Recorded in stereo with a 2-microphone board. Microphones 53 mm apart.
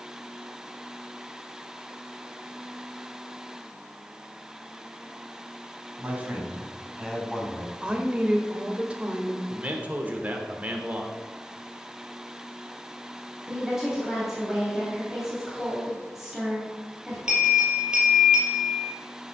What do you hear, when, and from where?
6.0 s a man speaking: 30° right (ahead or behind), 3.5 m; by 7.7 s 10° left (ahead or behind), 3.5 m
7.8 s a woman speaking: 20° right (ahead or behind), 1.6 m
9.5 s a man speaking: 30° right (ahead or behind), 1.6 m
13.5 s a woman speaking: 5° right (ahead or behind), 3 m
17.3 s a bell: 15° right (ahead or behind), 5 m